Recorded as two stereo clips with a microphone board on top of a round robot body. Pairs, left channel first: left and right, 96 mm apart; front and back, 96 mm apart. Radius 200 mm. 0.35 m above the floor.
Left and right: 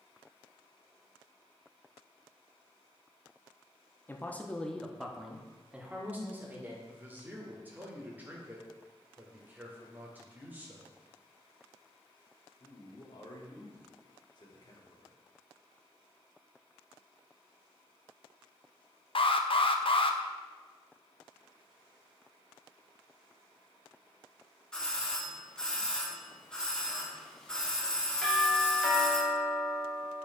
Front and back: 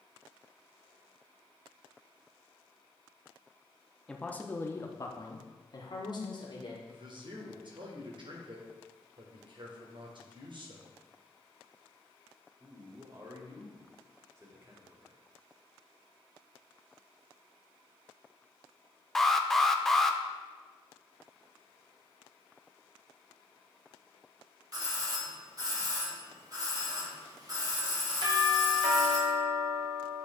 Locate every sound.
4.1 s a man speaking: 65° left, 1.3 m; by 6.8 s 25° right, 2 m
6.9 s a man speaking: 160° right, 2 m
12.6 s a man speaking: 125° left, 2.5 m
19.1 s an alarm: 85° left, 0.9 m
24.7 s a doorbell: 165° left, 2 m
28.2 s a doorbell: 170° left, 2.5 m